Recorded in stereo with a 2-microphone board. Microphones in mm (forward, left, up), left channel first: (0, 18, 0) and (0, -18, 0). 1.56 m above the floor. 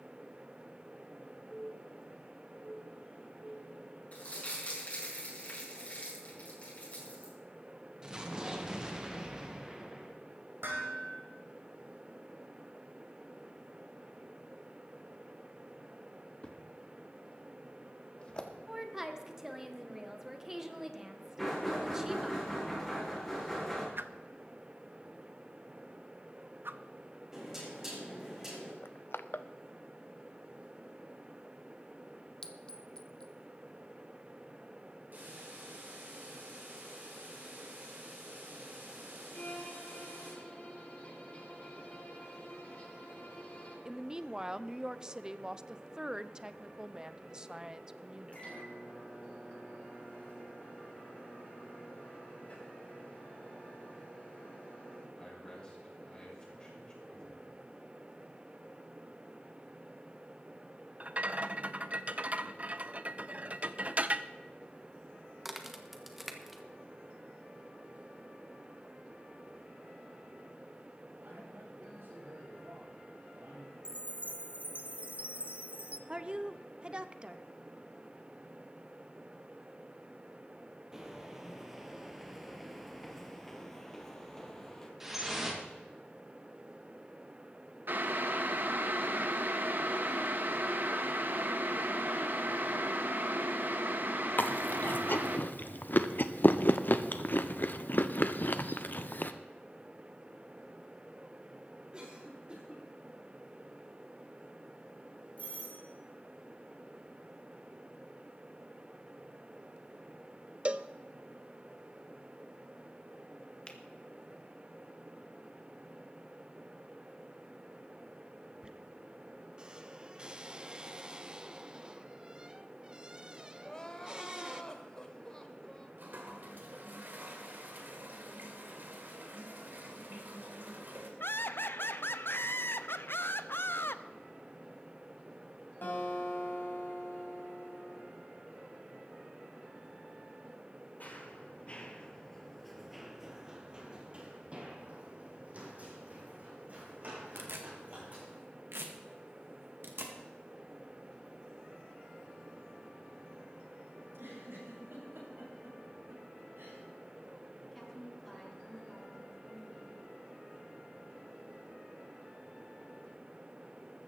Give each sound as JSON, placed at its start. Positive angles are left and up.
{"t": 1.5, "sound": "a bird", "side_deg": -50, "distance_m": 7.0}
{"t": 4.1, "sound": "crumpling", "side_deg": 35, "distance_m": 6.5}
{"t": 8.0, "sound": "an explosion", "side_deg": -25, "distance_m": 1.8}
{"t": 10.6, "sound": "dishes clattering", "side_deg": -80, "distance_m": 5.5}
{"t": 16.4, "sound": "a thud", "side_deg": 30, "distance_m": 1.3}
{"t": 18.7, "sound": "a woman speaking", "side_deg": -15, "distance_m": 1.5}
{"t": 21.4, "sound": "knocking", "side_deg": 0, "distance_m": 6.0}
{"t": 24.0, "sound": "a whoosh", "side_deg": -65, "distance_m": 0.6}
{"t": 27.3, "sound": "knocking", "side_deg": -15, "distance_m": 8.5}
{"t": 28.8, "sound": "crushing", "side_deg": 80, "distance_m": 0.5}
{"t": 32.4, "sound": "a clink", "side_deg": 25, "distance_m": 0.9}
{"t": 35.1, "sound": "a hiss", "side_deg": -50, "distance_m": 6.0}
{"t": 39.3, "sound": "a violin", "side_deg": 35, "distance_m": 4.0}
{"t": 43.9, "sound": "a woman speaking", "side_deg": -20, "distance_m": 0.6}
{"t": 48.3, "sound": "a microwave", "side_deg": 35, "distance_m": 7.0}
{"t": 55.2, "sound": "a man speaking", "side_deg": 25, "distance_m": 6.0}
{"t": 61.0, "sound": "a rattle", "side_deg": -40, "distance_m": 0.6}
{"t": 65.5, "sound": "a crack", "side_deg": -10, "distance_m": 1.3}
{"t": 71.2, "sound": "a man speaking", "side_deg": -85, "distance_m": 5.5}
{"t": 73.8, "sound": "a chime", "side_deg": -40, "distance_m": 0.7}
{"t": 76.1, "sound": "a woman speaking", "side_deg": -30, "distance_m": 0.7}
{"t": 80.9, "sound": "footsteps", "side_deg": -10, "distance_m": 2.0}
{"t": 85.0, "sound": "dripping", "side_deg": -15, "distance_m": 2.5}
{"t": 87.9, "sound": "boiling", "side_deg": -60, "distance_m": 1.2}
{"t": 94.4, "sound": "chewing", "side_deg": 50, "distance_m": 0.8}
{"t": 101.9, "sound": "a cough", "side_deg": -30, "distance_m": 5.0}
{"t": 105.4, "sound": "a doorbell", "side_deg": 40, "distance_m": 6.5}
{"t": 110.7, "sound": "a cowbell", "side_deg": -30, "distance_m": 0.5}
{"t": 113.7, "sound": "a finger snap", "side_deg": 25, "distance_m": 1.4}
{"t": 118.6, "sound": "a squeak", "side_deg": -25, "distance_m": 0.6}
{"t": 123.6, "sound": "crying", "side_deg": 20, "distance_m": 1.3}
{"t": 126.0, "sound": "a toilet flushing", "side_deg": -55, "distance_m": 2.0}
{"t": 131.2, "sound": "laughter", "side_deg": 70, "distance_m": 0.8}
{"t": 135.8, "sound": "a guitar", "side_deg": 65, "distance_m": 5.0}
{"t": 141.0, "sound": "running footsteps", "side_deg": 45, "distance_m": 2.0}
{"t": 147.3, "sound": "tearing paper", "side_deg": -80, "distance_m": 1.9}
{"t": 154.0, "sound": "a giggle", "side_deg": -85, "distance_m": 8.5}
{"t": 157.7, "sound": "a woman speaking", "side_deg": 10, "distance_m": 4.0}